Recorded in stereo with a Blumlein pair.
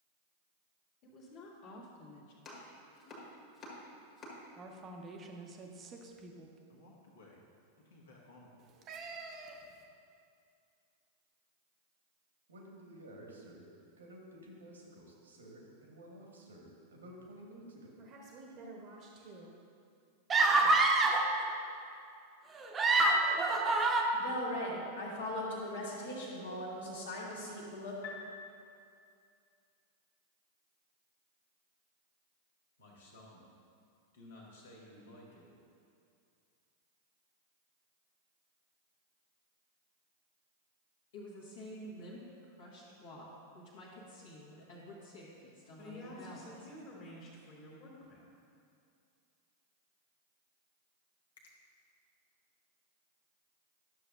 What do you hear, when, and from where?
1.0 s a woman speaking: 40° left, 2 m; by 2.4 s 55° left, 1.3 m
2.5 s chopping: 25° left, 1.7 m
4.6 s a woman speaking: 25° right, 0.9 m
6.7 s a man speaking: 65° left, 1.4 m
8.6 s a cat meowing: 30° right, 0.8 m
12.5 s a man speaking: 70° right, 1.5 m
18.0 s a woman speaking: 35° right, 1.1 m
20.3 s a scream: 20° right, 1.0 m
24.1 s a woman speaking: 60° left, 1.7 m
28.0 s a piano: 50° left, 1.4 m
32.8 s a man speaking: 65° left, 1.9 m
41.1 s a woman speaking: 55° left, 1.4 m
45.8 s a woman speaking: 30° left, 2.0 m
51.4 s a finger snap: 60° left, 1.0 m